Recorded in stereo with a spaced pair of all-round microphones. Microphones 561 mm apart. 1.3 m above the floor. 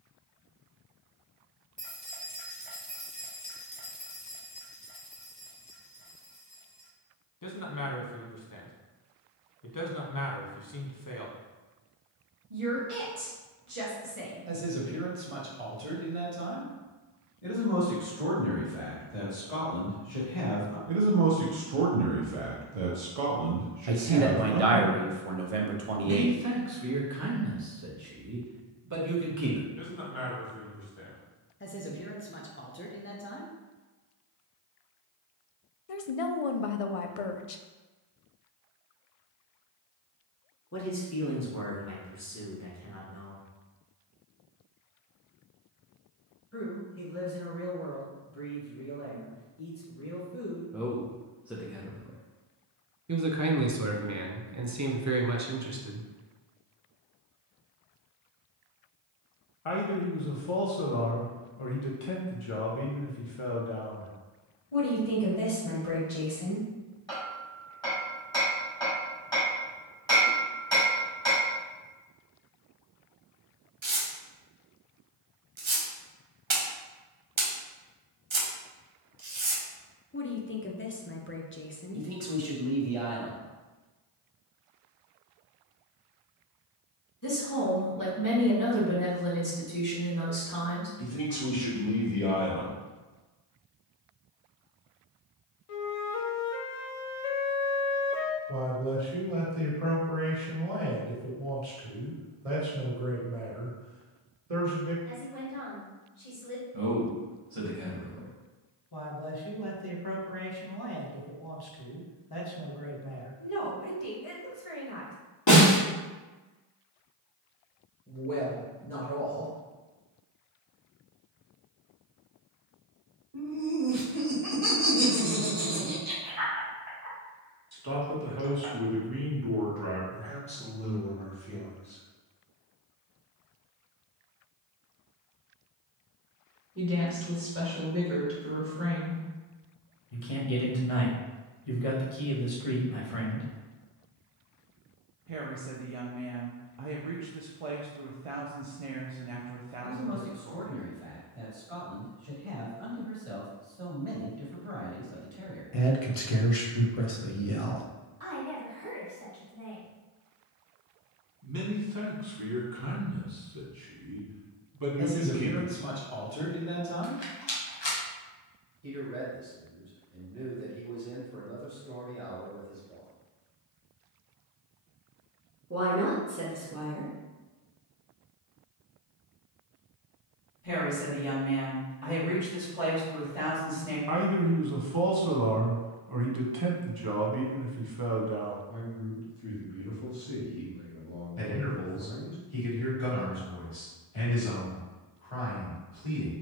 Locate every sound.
1.8 s keys jangling: 20° right (ahead or behind), 1.4 m; by 6.9 s 70° left (ahead or behind), 2.0 m
7.4 s a man speaking: 35° left (ahead or behind), 0.7 m
12.5 s a woman speaking: 60° right (ahead or behind), 1.0 m
14.5 s a man speaking: 65° right (ahead or behind), 1.0 m
17.4 s a man speaking: 80° left, 1.7 m
20.9 s a man speaking: 85° right, 0.7 m
23.9 s a man speaking: 75° right (ahead or behind), 0.8 m
26.0 s a man speaking: 30° right (ahead or behind), 1.0 m
29.8 s a man speaking: 55° left (ahead or behind), 1.2 m
31.6 s a man speaking: 20° left (ahead or behind), 0.7 m
35.9 s a woman speaking: 70° left (ahead or behind), 0.5 m
40.7 s a man speaking: 30° left (ahead or behind), 1.0 m
46.5 s a man speaking: 25° left (ahead or behind), 1.5 m
50.7 s a man speaking: 5° right (ahead or behind), 0.6 m
53.1 s a man speaking: 30° right (ahead or behind), 0.6 m
59.6 s a man speaking: 60° left (ahead or behind), 0.6 m
64.7 s a woman speaking: 80° left, 1.8 m
67.1 s hammering: 5° left (ahead or behind), 1.5 m
73.8 s tearing paper: 55° right (ahead or behind), 0.8 m
80.1 s a woman speaking: 20° left (ahead or behind), 0.5 m
81.9 s a man speaking: 60° right (ahead or behind), 1.0 m
87.2 s a woman speaking: 35° left (ahead or behind), 1.8 m
91.0 s a man speaking: 75° left (ahead or behind), 1.9 m
95.7 s a flute: 75° left (ahead or behind), 0.5 m
98.5 s a man speaking: 80° right, 1.3 m
105.0 s a woman speaking: 85° left, 1.8 m
106.7 s a man speaking: 55° right (ahead or behind), 1.5 m
108.9 s a man speaking: 40° left (ahead or behind), 1.0 m
113.4 s a woman speaking: 65° left (ahead or behind), 1.0 m
115.5 s a snare drum: 50° left (ahead or behind), 1.8 m
118.1 s a woman speaking: 15° left (ahead or behind), 1.4 m
123.3 s laughter: 75° right (ahead or behind), 1.4 m
127.7 s a man speaking: 40° right (ahead or behind), 1.2 m
130.1 s a man speaking: 10° left (ahead or behind), 1.4 m
136.8 s a woman speaking: 25° right (ahead or behind), 1.5 m
140.1 s a man speaking: 75° left (ahead or behind), 1.1 m
145.3 s a woman speaking: 70° right (ahead or behind), 0.6 m
149.8 s a man speaking: 60° right (ahead or behind), 1.4 m
155.7 s a man speaking: 70° left (ahead or behind), 0.8 m
158.2 s a woman speaking: 25° right (ahead or behind), 1.6 m
161.4 s a man speaking: 40° right (ahead or behind), 1.1 m
165.0 s a man speaking: 50° left (ahead or behind), 1.5 m
167.0 s a rattle: 50° left (ahead or behind), 0.9 m
168.8 s a man speaking: 75° right (ahead or behind), 1.7 m
175.7 s a woman speaking: 25° right (ahead or behind), 1.2 m
180.6 s a woman speaking: 75° left (ahead or behind), 1.9 m
184.1 s a man speaking: 40° right (ahead or behind), 0.8 m
188.7 s a man speaking: 45° left (ahead or behind), 0.9 m
191.4 s a man speaking: 60° left (ahead or behind), 1.9 m